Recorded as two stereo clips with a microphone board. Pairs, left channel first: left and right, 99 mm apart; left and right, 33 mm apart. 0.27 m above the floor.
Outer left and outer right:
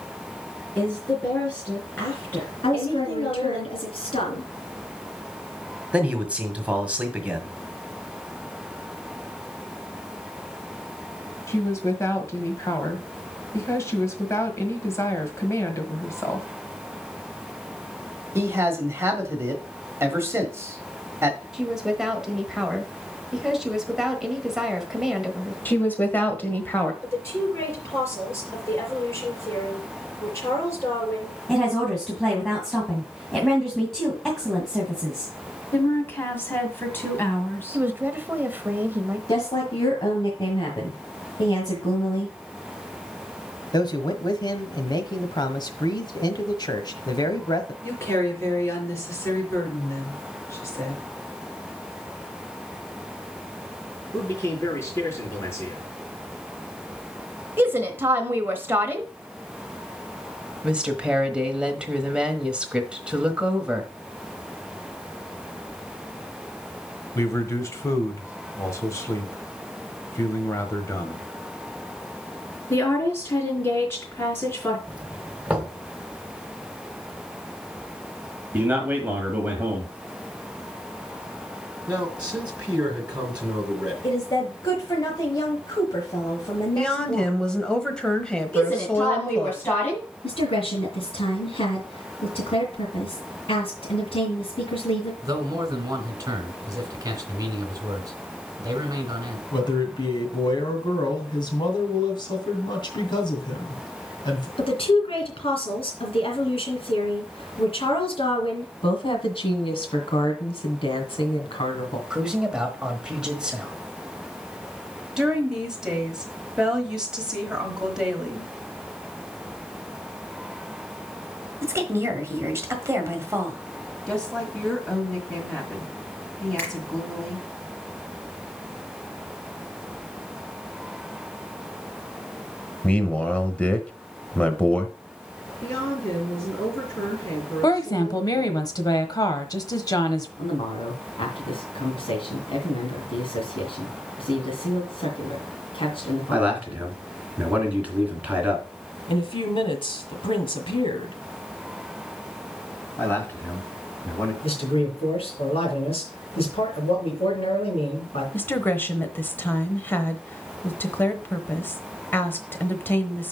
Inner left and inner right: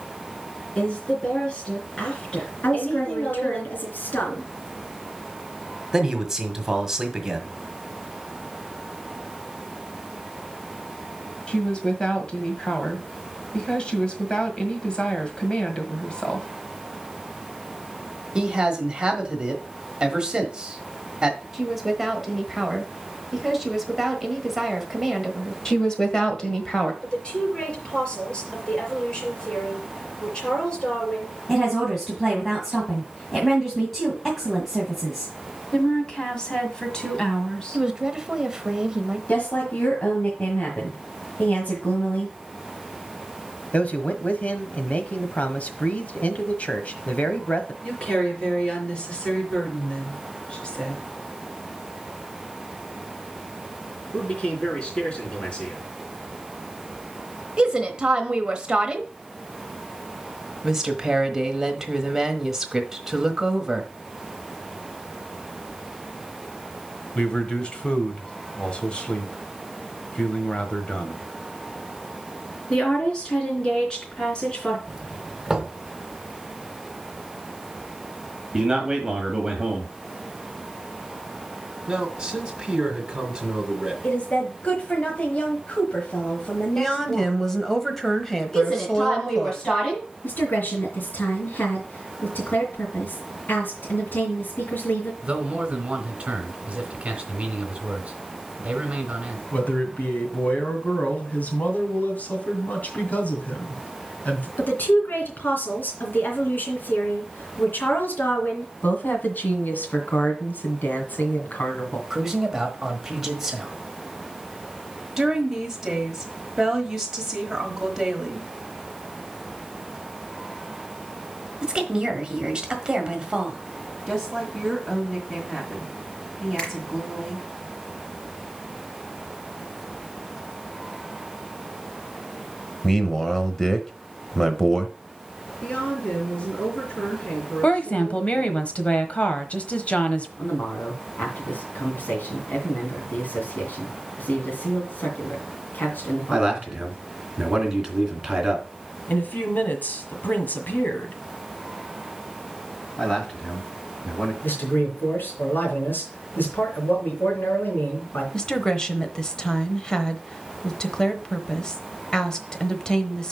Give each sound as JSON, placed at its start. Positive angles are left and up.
{"t": 0.8, "sound": "a woman speaking", "side_deg": 20, "distance_m": 3.0}
{"t": 2.6, "sound": "a woman speaking", "side_deg": 65, "distance_m": 3.0}
{"t": 5.9, "sound": "a man speaking", "side_deg": -15, "distance_m": 1.6}
{"t": 11.5, "sound": "a woman speaking", "side_deg": 25, "distance_m": 1.6}
{"t": 18.4, "sound": "a man speaking", "side_deg": -25, "distance_m": 1.6}
{"t": 21.5, "sound": "a woman speaking", "side_deg": -5, "distance_m": 1.5}
{"t": 25.6, "sound": "a woman speaking", "side_deg": 15, "distance_m": 1.5}
{"t": 27.0, "sound": "a woman speaking", "side_deg": 25, "distance_m": 4.5}
{"t": 31.5, "sound": "a woman speaking", "side_deg": 5, "distance_m": 2.0}
{"t": 35.7, "sound": "a woman speaking", "side_deg": 20, "distance_m": 2.5}
{"t": 37.7, "sound": "a woman speaking", "side_deg": -20, "distance_m": 0.9}
{"t": 39.3, "sound": "a woman speaking", "side_deg": 40, "distance_m": 1.8}
{"t": 43.7, "sound": "a man speaking", "side_deg": 40, "distance_m": 1.2}
{"t": 47.8, "sound": "a woman speaking", "side_deg": 25, "distance_m": 4.5}
{"t": 54.1, "sound": "a man speaking", "side_deg": 25, "distance_m": 4.0}
{"t": 57.6, "sound": "a woman speaking", "side_deg": -20, "distance_m": 1.0}
{"t": 60.6, "sound": "a woman speaking", "side_deg": -10, "distance_m": 1.1}
{"t": 67.2, "sound": "a man speaking", "side_deg": 30, "distance_m": 1.3}
{"t": 72.7, "sound": "a woman speaking", "side_deg": 25, "distance_m": 4.0}
{"t": 74.9, "sound": "a doorbell", "side_deg": -15, "distance_m": 1.9}
{"t": 78.5, "sound": "a man speaking", "side_deg": -20, "distance_m": 1.6}
{"t": 81.9, "sound": "a man speaking", "side_deg": -15, "distance_m": 1.6}
{"t": 84.0, "sound": "a woman speaking", "side_deg": 40, "distance_m": 1.5}
{"t": 86.8, "sound": "a woman speaking", "side_deg": 10, "distance_m": 1.2}
{"t": 88.5, "sound": "a woman speaking", "side_deg": 20, "distance_m": 2.0}
{"t": 90.2, "sound": "a woman speaking", "side_deg": 65, "distance_m": 3.0}
{"t": 95.2, "sound": "a man speaking", "side_deg": -35, "distance_m": 2.0}
{"t": 99.5, "sound": "a man speaking", "side_deg": 45, "distance_m": 2.5}
{"t": 104.6, "sound": "a woman speaking", "side_deg": 60, "distance_m": 2.5}
{"t": 108.8, "sound": "a woman speaking", "side_deg": 60, "distance_m": 1.9}
{"t": 112.1, "sound": "a man speaking", "side_deg": -10, "distance_m": 1.4}
{"t": 115.2, "sound": "a woman speaking", "side_deg": -5, "distance_m": 1.5}
{"t": 121.6, "sound": "a woman speaking", "side_deg": -25, "distance_m": 1.6}
{"t": 124.1, "sound": "a woman speaking", "side_deg": 5, "distance_m": 1.9}
{"t": 126.6, "sound": "a finger snap", "side_deg": 20, "distance_m": 3.5}
{"t": 132.8, "sound": "a man speaking", "side_deg": 10, "distance_m": 0.9}
{"t": 135.6, "sound": "a woman speaking", "side_deg": 20, "distance_m": 4.0}
{"t": 137.6, "sound": "a woman speaking", "side_deg": 40, "distance_m": 1.1}
{"t": 140.4, "sound": "a man speaking", "side_deg": 60, "distance_m": 3.0}
{"t": 146.3, "sound": "a man speaking", "side_deg": -15, "distance_m": 2.5}
{"t": 149.1, "sound": "a woman speaking", "side_deg": 55, "distance_m": 1.6}
{"t": 153.0, "sound": "a man speaking", "side_deg": 20, "distance_m": 1.9}
{"t": 154.4, "sound": "a man speaking", "side_deg": 70, "distance_m": 3.5}
{"t": 158.3, "sound": "a woman speaking", "side_deg": 20, "distance_m": 0.9}